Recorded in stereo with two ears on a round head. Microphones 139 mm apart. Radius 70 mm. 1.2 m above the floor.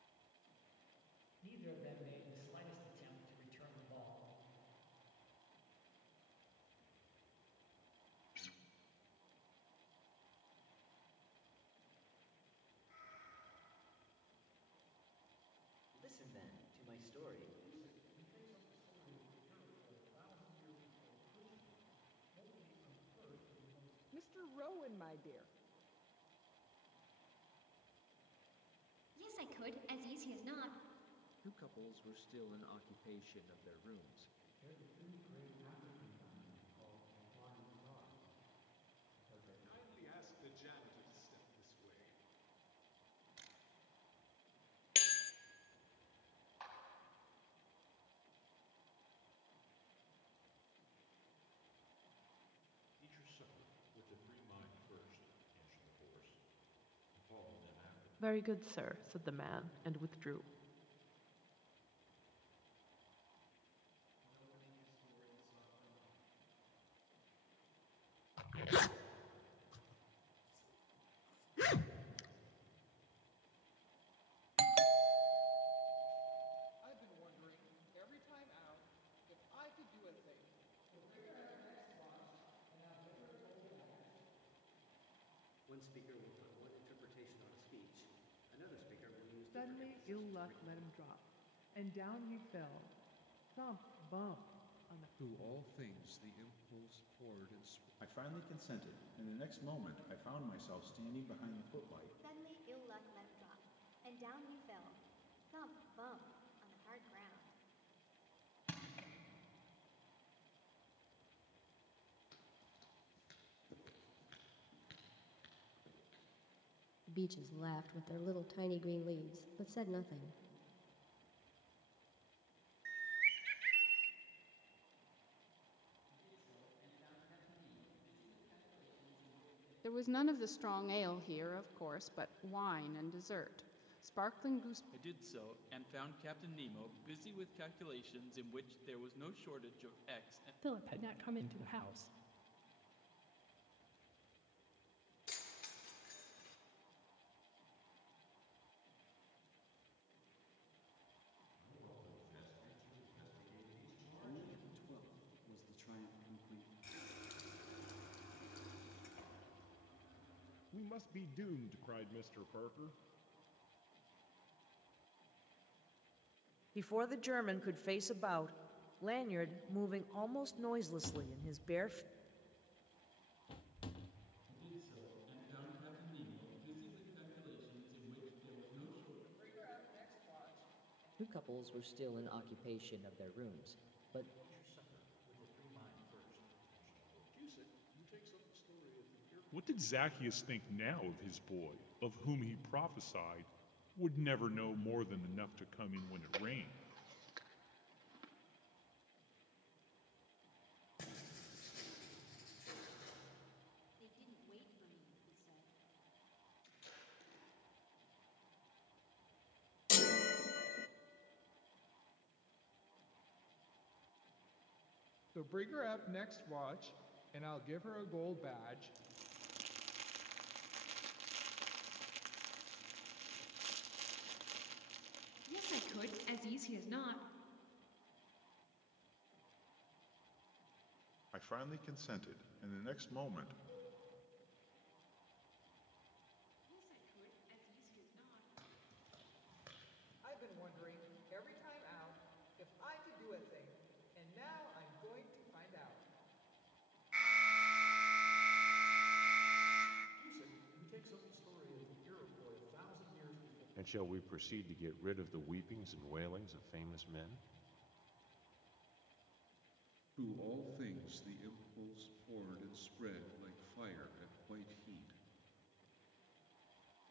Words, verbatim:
Neither of them made the slightest attempt to return the ball. Listen then to my story. Listen, he takes up the story of Jericho a thousand years before Christians, hopefully from the first to the most... Mister Rowan, my dear. Yes, I could, as easy as not. Two couples were still in occupation of their rooms. There's a really great African band called The Flying Stars. Kindly ask the janitor to step this way. Eat your supper with a free mind first, answered the horse, and follow them after. Very good, sir, said the man, and withdrew. I've been wondering, every time out, if I could do a thing. We'll bring her our next lunch and have liver togiatis. One speaker will put one interpretation on a speech. Another speaker will use Suddenly, ill luck let him drop, and down he fell, thump, bump, on the... Through all things, the impulse poured and sp- I finally consented, and the next moment, I found myself standing behind the footlight. Suddenly, ill luck let him drop, and down he fell, thump, bump, on the hard ground. The beeches laughed with their little tiny green leaves, but said nothing. There was none of the strong ale here, of course, but wine and dessert. Sparkling goose... I did so, and found Captain Nemo busy with calculations in which there was no shortage of X and... Philip had not come into the house. Was the triumph complete? We must be doomed, cried Mister Parker. Before the German could face about, Lanyard, moving almost noiselessly in his bare feet, did so, and found Captain Nemo busy with calculations in which there was no shortage. Bring her our next watch. Two couples were still in occupation of their rooms, but... Eat your supper with a free mind first, answered the horse. Cusick, who takes up the story of the careful... What did Zacchaeus think now of his boy, of whom he prophesied would never know more than enough to come in when it rained? They didn't wait for me, he said. So bring her up next watch, and I'll give her a gold badge. Yes, I could, as easy as not. I finally consented, and the next moment... Yes, I could, as easy as not. I've been wondering, every time out, if I could do a thing, and now I'm going to find out. Cusick, who takes up the story of the Iroquois a thousand years before... And shall we proceed to get rid of the weepings and wailings of famous men? Through all things the impulse poured and spread like fire at white heat.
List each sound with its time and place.
1.4 s a man speaking: 60° left (ahead or behind), 6.5 m
8.3 s a guitar: 70° left (ahead or behind), 1.3 m
12.8 s a cat meowing: 50° left (ahead or behind), 9 m
15.9 s a man speaking: 5° right (ahead or behind), 3.5 m
17.6 s a man speaking: 5° right (ahead or behind), 5.5 m
24.1 s a woman speaking: centre (ahead or behind), 0.6 m
29.2 s a woman speaking: 65° right (ahead or behind), 2 m
31.4 s a man speaking: 85° left, 1.1 m
34.6 s a man speaking: 5° right (ahead or behind), 6 m
39.6 s a man speaking: 85° left, 3.5 m
43.4 s a camera shutter: 70° right (ahead or behind), 2.0 m
45.0 s a bell: 35° left (ahead or behind), 0.5 m
46.6 s a clap: centre (ahead or behind), 8.5 m
53.0 s a man speaking: 50° left (ahead or behind), 4 m
58.2 s a woman speaking: 10° right (ahead or behind), 0.7 m
64.2 s a man speaking: 85° left, 7 m
68.4 s a zipper: 85° left, 0.6 m
74.6 s a doorbell: 40° right (ahead or behind), 0.5 m
76.8 s a woman speaking: 35° left (ahead or behind), 2.5 m
80.9 s a woman speaking: 35° left (ahead or behind), 9 m
85.7 s a man speaking: 85° left, 3 m
89.5 s a woman speaking: 60° left (ahead or behind), 0.9 m
95.2 s a man speaking: 70° left (ahead or behind), 1.1 m
98.0 s a man speaking: 35° left (ahead or behind), 1.5 m
102.2 s a woman speaking: 15° right (ahead or behind), 2.5 m
108.7 s crushing: 15° left (ahead or behind), 3 m
112.3 s footsteps: 60° left (ahead or behind), 2.5 m; by 116.2 s 75° left (ahead or behind), 6 m
117.1 s a woman speaking: 25° left (ahead or behind), 0.9 m
122.8 s a bird: 70° right (ahead or behind), 0.7 m
126.1 s a man speaking: 15° left (ahead or behind), 10 m
129.8 s a woman speaking: 25° left (ahead or behind), 0.6 m
134.9 s a man speaking: centre (ahead or behind), 1.3 m
140.6 s a woman speaking: 45° right (ahead or behind), 0.7 m
145.3 s keys jangling: 60° left (ahead or behind), 2.5 m
151.6 s a man speaking: 80° left, 9 m
154.2 s a man speaking: 80° left, 3 m
156.8 s a running tap: 65° left (ahead or behind), 4.5 m
160.7 s a man speaking: 60° left (ahead or behind), 0.7 m
166.8 s a woman speaking: centre (ahead or behind), 0.6 m
171.0 s a cupboard door: 30° left (ahead or behind), 0.6 m
174.5 s a man speaking: 30° right (ahead or behind), 6.5 m
179.2 s a woman speaking: 5° left (ahead or behind), 8 m
181.2 s a man speaking: 40° right (ahead or behind), 1.0 m
184.4 s a man speaking: 20° right (ahead or behind), 5.5 m
187.3 s a man speaking: 50° left (ahead or behind), 3 m
189.5 s a man speaking: 50° left (ahead or behind), 0.6 m
196.0 s chewing: 30° right (ahead or behind), 1.5 m
201.0 s writing: 65° left (ahead or behind), 6 m
204.0 s a woman speaking: 40° left (ahead or behind), 2.5 m
206.6 s tape being pulled: 70° left (ahead or behind), 7 m
209.9 s a chime: 55° left (ahead or behind), 0.6 m
215.3 s a woman speaking: 5° left (ahead or behind), 0.9 m
218.9 s crumpling: 40° right (ahead or behind), 0.9 m
225.5 s a woman speaking: 75° left (ahead or behind), 1.7 m
231.3 s a man speaking: 5° left (ahead or behind), 1.3 m
233.7 s a cowbell: 65° left (ahead or behind), 9 m
236.7 s a woman speaking: 80° left, 3.5 m
238.6 s footsteps: 15° right (ahead or behind), 4 m; by 240.1 s 10° right (ahead or behind), 5 m
240.2 s a woman speaking: 15° left (ahead or behind), 3.5 m
247.1 s an alarm: 5° right (ahead or behind), 1.2 m
250.2 s a man speaking: 20° right (ahead or behind), 4.5 m
253.8 s a man speaking: 25° right (ahead or behind), 0.7 m
260.2 s a man speaking: 85° right, 1.6 m